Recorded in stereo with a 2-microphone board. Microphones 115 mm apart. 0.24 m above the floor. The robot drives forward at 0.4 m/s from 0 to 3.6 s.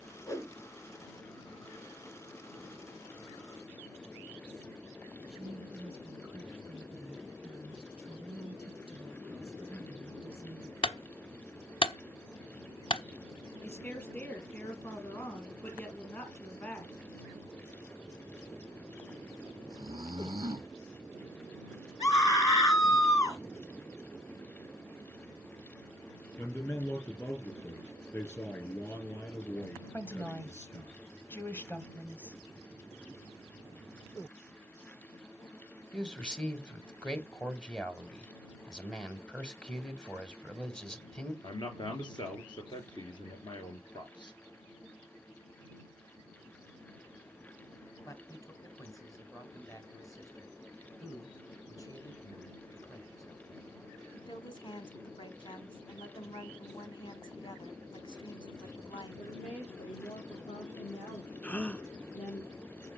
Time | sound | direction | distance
0.3 | a whoosh | 30° left (ahead or behind) | 2 m
5.3 | a woman speaking | 10° right (ahead or behind) | 2.5 m
10.8 | a clunk | 50° left (ahead or behind) | 0.9 m
13.6 | a woman speaking | 20° left (ahead or behind) | 2.5 m
19.7 | snoring | 35° right (ahead or behind) | 1.3 m
22.0 | a scream | 30° left (ahead or behind) | 2.5 m
26.4 | a man speaking | 25° left (ahead or behind) | 3.5 m
29.9 | a woman speaking | 20° left (ahead or behind) | 1.1 m
35.9 | a man speaking | 5° left (ahead or behind) | 1.2 m
41.4 | a man speaking | 40° left (ahead or behind) | 3 m
48.0 | a man speaking | 30° left (ahead or behind) | 1.5 m
54.1 | a woman speaking | 45° left (ahead or behind) | 1.7 m
59.2 | a woman speaking | 75° left (ahead or behind) | 5 m
61.4 | a gasp | 15° left (ahead or behind) | 0.6 m